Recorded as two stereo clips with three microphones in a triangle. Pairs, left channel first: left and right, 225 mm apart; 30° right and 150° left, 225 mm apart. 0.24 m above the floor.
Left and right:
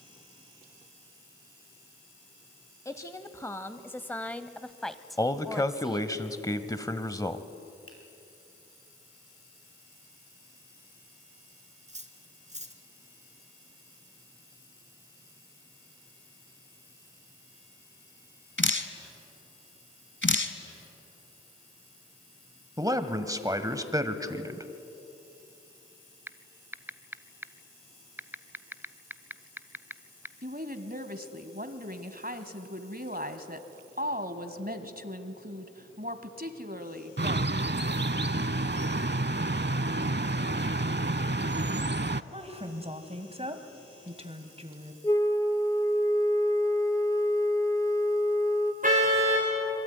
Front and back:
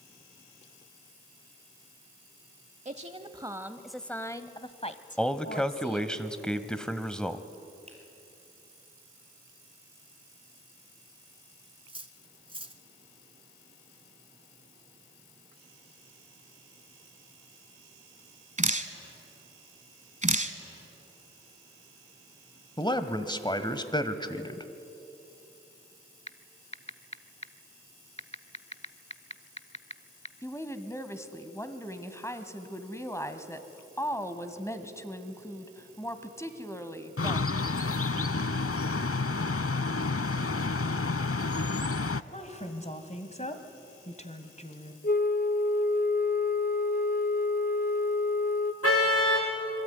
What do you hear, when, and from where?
2.9 s a woman speaking: 155° left, 1.1 m; by 6.2 s 5° right, 1.6 m
5.2 s a man speaking: 50° left, 1.0 m
7.9 s a finger snap: 90° left, 5.5 m
11.9 s cutlery clinking: 145° right, 1.7 m
18.6 s dripping: 100° left, 1.3 m
22.8 s a man speaking: 50° right, 1.3 m
26.3 s typing on a keyboard: 20° right, 0.5 m
30.4 s a woman speaking: 100° right, 1.6 m
37.2 s a bird: 45° right, 0.5 m
42.3 s a woman speaking: 55° right, 1.7 m
45.0 s a flute: 15° left, 1.3 m
48.8 s a car horn: 35° right, 9 m